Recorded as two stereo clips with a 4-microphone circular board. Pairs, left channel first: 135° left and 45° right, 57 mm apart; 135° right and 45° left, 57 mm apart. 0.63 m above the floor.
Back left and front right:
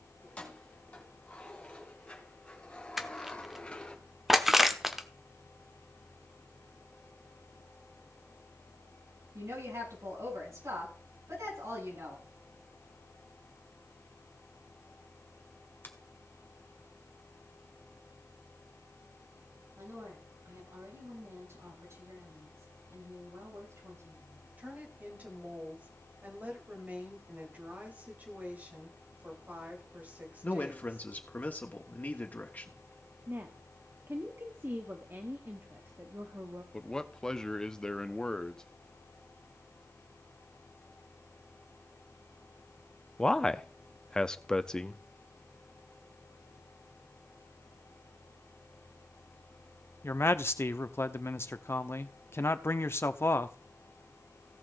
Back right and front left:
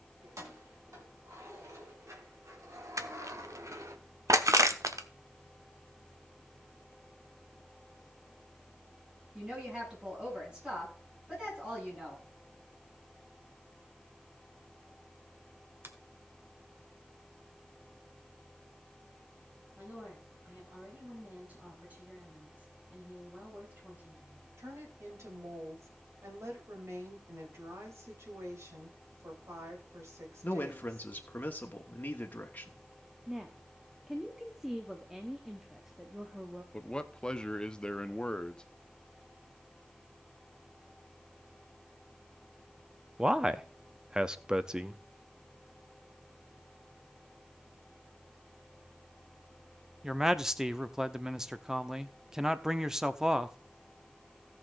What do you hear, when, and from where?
0.2 s keys jangling: 65° left, 3.5 m
3.0 s crushing: 40° left, 0.9 m
9.3 s a woman speaking: 30° right, 7 m
15.8 s a finger snap: 85° left, 1.6 m
19.8 s a woman speaking: 15° right, 9 m
24.6 s a woman speaking: 10° left, 3 m
30.4 s a man speaking: straight behind, 1.3 m
33.3 s a woman speaking: 35° right, 1.1 m
36.7 s a man speaking: 175° right, 0.7 m
43.2 s a man speaking: 90° left, 0.6 m
50.0 s a man speaking: 120° left, 0.8 m